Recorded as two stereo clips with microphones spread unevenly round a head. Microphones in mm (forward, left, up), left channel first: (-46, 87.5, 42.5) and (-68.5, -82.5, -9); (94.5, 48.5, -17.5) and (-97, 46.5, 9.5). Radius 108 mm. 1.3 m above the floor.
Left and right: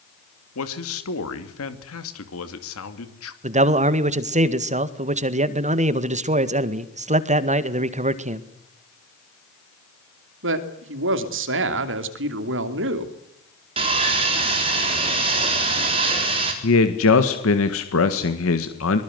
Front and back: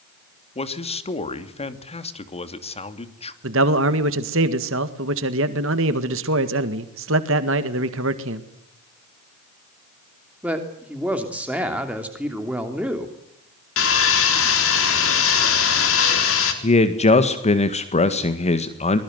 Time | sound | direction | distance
0.6 | a man speaking | 60° left | 2.5 m
3.4 | a man speaking | 140° right | 1.8 m
10.4 | a man speaking | 95° right | 3 m
13.8 | sawing | 35° right | 3.5 m
16.6 | a man speaking | 55° left | 1.8 m